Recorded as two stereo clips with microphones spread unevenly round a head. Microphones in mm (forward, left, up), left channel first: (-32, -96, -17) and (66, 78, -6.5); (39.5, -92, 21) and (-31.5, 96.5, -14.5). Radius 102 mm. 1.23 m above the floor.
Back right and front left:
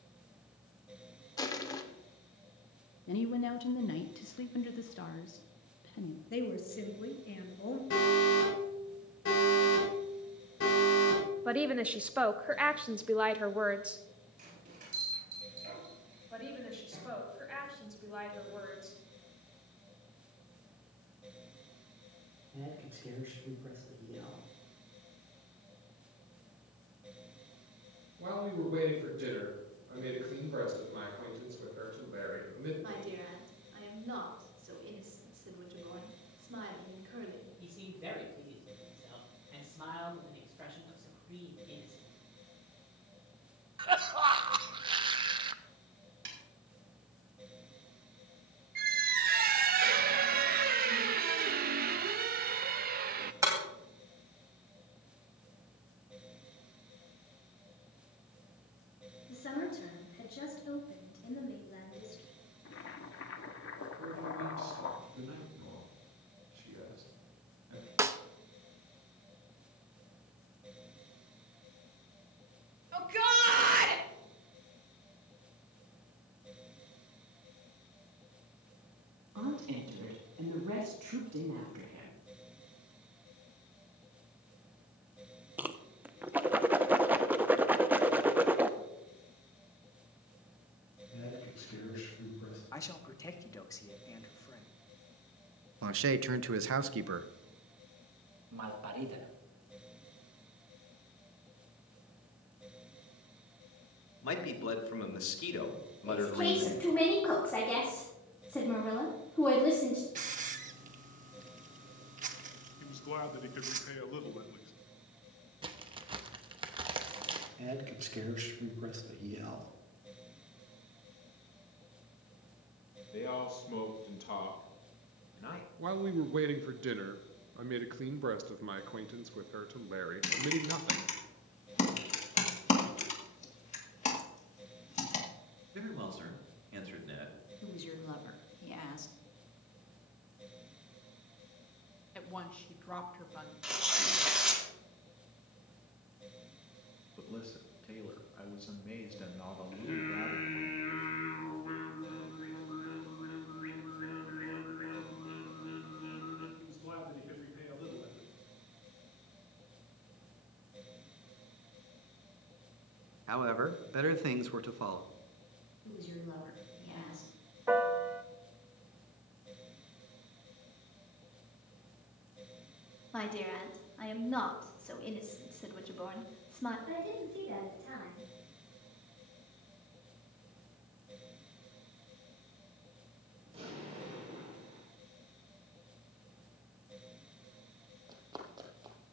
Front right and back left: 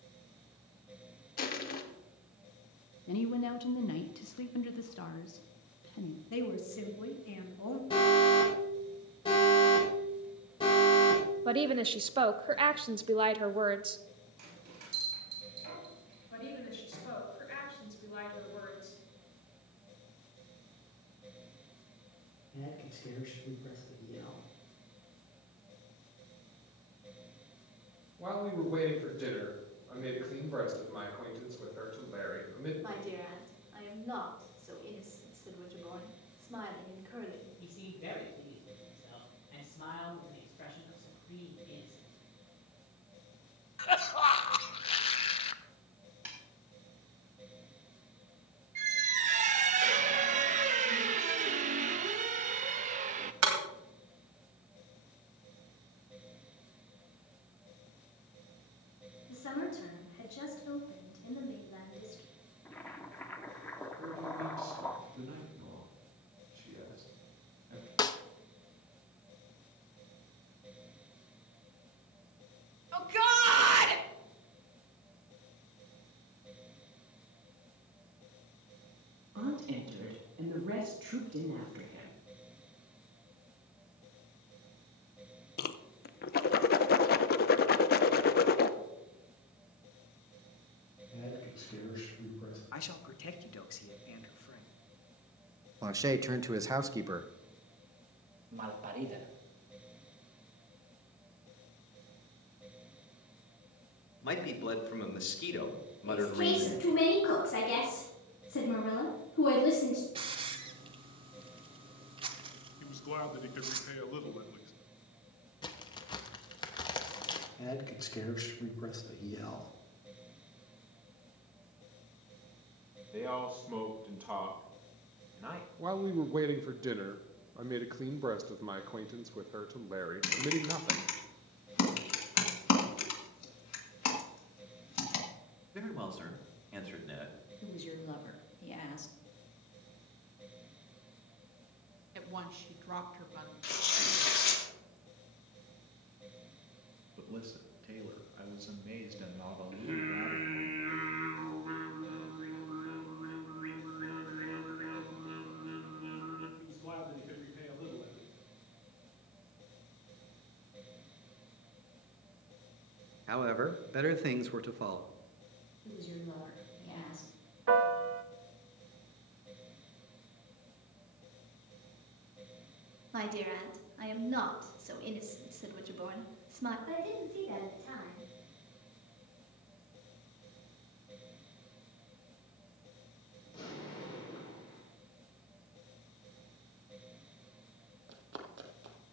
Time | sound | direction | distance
1.4 | crushing | 50° right | 1.2 m
3.1 | a woman speaking | 90° right | 0.6 m
6.3 | a woman speaking | 75° right | 1.9 m
7.9 | an alarm | 135° right | 5.5 m
11.4 | a woman speaking | 145° left | 0.6 m
14.4 | a bell | 115° left | 4.5 m
16.3 | a woman speaking | 25° right | 6.5 m
22.5 | a man speaking | 20° right | 3.5 m
28.2 | a man speaking | 30° left | 5.5 m
32.8 | a woman speaking | 35° left | 3.5 m
37.6 | a man speaking | 20° right | 5 m
43.8 | a cough | 5° right | 0.7 m
46.2 | a snare drum | 30° left | 3 m
48.8 | a squeak | 60° left | 0.5 m
53.4 | breaking glass | 135° left | 2.5 m
59.3 | a woman speaking | 75° right | 2.5 m
62.6 | boiling | 145° right | 1.2 m
64.0 | a man speaking | 65° left | 7.5 m
68.0 | a snare drum | 10° right | 0.6 m
72.9 | a shout | 115° left | 1.7 m
79.3 | a woman speaking | 75° left | 2 m
85.6 | a whoosh | 20° right | 0.6 m
91.1 | a man speaking | 140° right | 5.5 m
92.7 | a man speaking | 45° right | 1.5 m
95.8 | a man speaking | 35° left | 0.7 m
98.5 | a man speaking | 55° left | 1.5 m
104.2 | a man speaking | 105° right | 1.9 m
106.1 | a woman speaking | 40° right | 2.5 m
110.2 | a hiss | 45° left | 0.9 m
112.8 | a man speaking | 100° right | 1.2 m
115.6 | a crack | 5° right | 0.9 m
117.6 | a man speaking | 5° left | 1.9 m
123.1 | a man speaking | 165° right | 1.5 m
125.8 | a man speaking | 50° left | 0.6 m
130.2 | typing on a keyboard | 65° right | 1.8 m
135.7 | a man speaking | 25° left | 2.5 m
137.6 | a woman speaking | 130° right | 1.9 m
142.2 | a woman speaking | 155° left | 1.4 m
143.6 | tearing paper | 25° right | 2.5 m
147.2 | a man speaking | 155° left | 1.4 m
149.7 | singing | 175° left | 1.8 m
156.6 | a man speaking | 150° right | 7.5 m
163.3 | a man speaking | 65° left | 0.8 m
165.8 | a woman speaking | 135° right | 7 m
167.7 | a piano | 140° left | 0.9 m
173.1 | a woman speaking | 155° left | 2 m
176.9 | a woman speaking | 100° left | 7 m
183.4 | an explosion | straight ahead | 5 m
188.1 | running footsteps | 120° left | 1.6 m